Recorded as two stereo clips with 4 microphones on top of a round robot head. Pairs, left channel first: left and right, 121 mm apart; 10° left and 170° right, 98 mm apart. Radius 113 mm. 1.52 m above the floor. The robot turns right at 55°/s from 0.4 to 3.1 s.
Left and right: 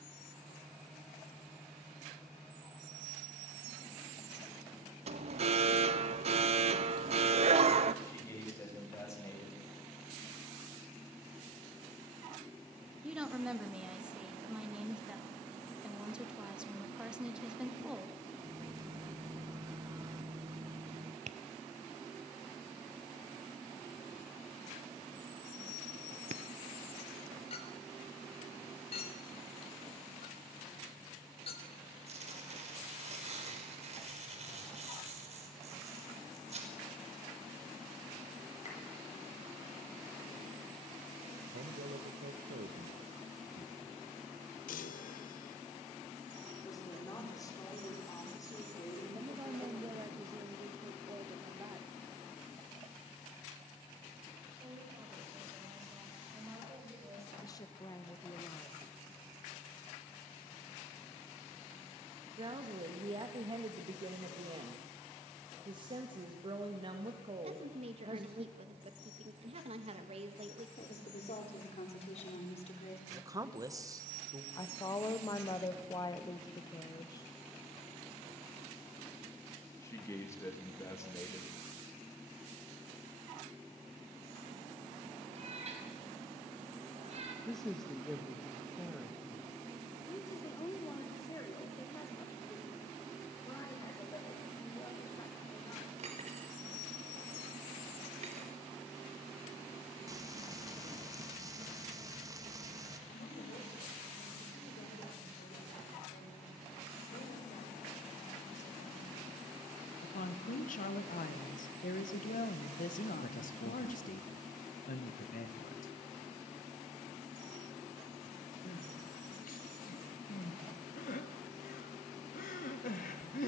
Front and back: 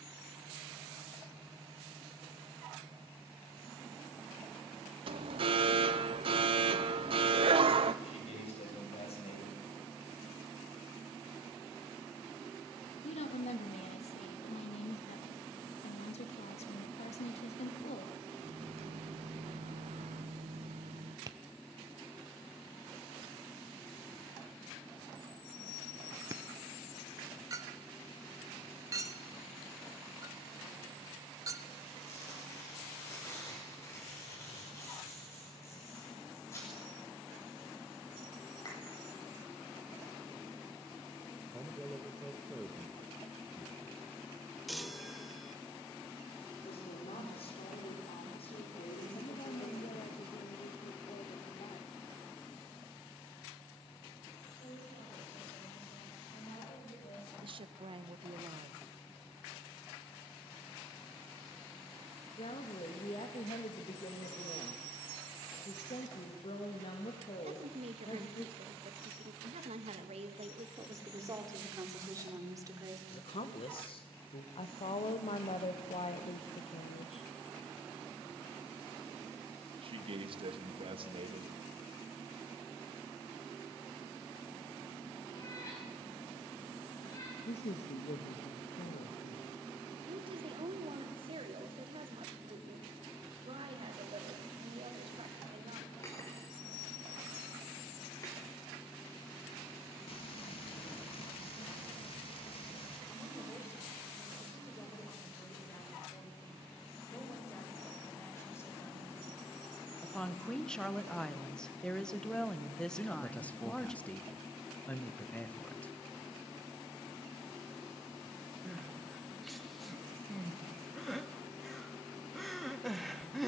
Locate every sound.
5.1 s an alarm: 130° right, 0.7 m
8.0 s a man speaking: 25° left, 8.5 m
13.0 s a woman speaking: 10° right, 2.5 m
18.4 s a microwave: 155° right, 1.1 m
21.3 s tapping: 115° right, 1.0 m
27.5 s a clink: 145° left, 1.1 m
32.1 s tearing paper: 60° right, 5.5 m
38.6 s a clap: 60° left, 8.5 m
41.5 s a man speaking: 80° right, 1.3 m
44.7 s a chime: 100° left, 0.7 m
46.6 s a woman speaking: 30° left, 6 m
49.1 s a woman speaking: 30° right, 0.9 m
54.6 s a woman speaking: 25° right, 9 m
57.4 s a woman speaking: 155° left, 1.3 m
62.4 s a woman speaking: 40° right, 1.9 m
67.4 s a woman speaking: 140° right, 1.8 m
70.8 s a woman speaking: 135° left, 4.5 m
73.1 s a woman speaking: 30° right, 1.7 m
74.5 s a woman speaking: 30° left, 1.2 m
79.8 s a man speaking: 160° left, 2.5 m
85.3 s a cat meowing: 55° right, 5 m
87.5 s a man speaking: 5° left, 1.9 m
90.1 s a woman speaking: 160° left, 4 m
96.0 s cutlery clinking: 60° right, 4 m
100.1 s frying: 30° right, 2.5 m
103.1 s a woman speaking: 75° left, 7.5 m
110.0 s a woman speaking: 90° left, 1.5 m
113.0 s a man speaking: 85° left, 1.0 m
118.7 s crying: 100° left, 1.7 m